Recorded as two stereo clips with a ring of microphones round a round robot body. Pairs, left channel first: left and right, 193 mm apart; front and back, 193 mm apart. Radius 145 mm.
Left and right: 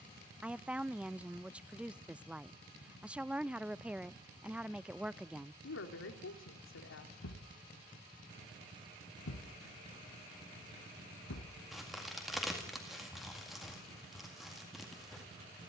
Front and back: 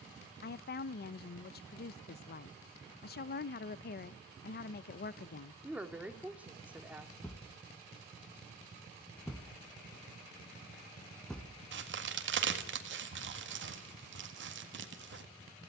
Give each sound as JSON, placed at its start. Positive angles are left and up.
{"t": 0.4, "sound": "a woman speaking", "azimuth_deg": -5, "distance_m": 0.6}
{"t": 5.6, "sound": "a woman speaking", "azimuth_deg": 95, "distance_m": 2.5}
{"t": 7.2, "sound": "a thud", "azimuth_deg": 85, "distance_m": 1.6}
{"t": 11.7, "sound": "a crack", "azimuth_deg": 180, "distance_m": 1.9}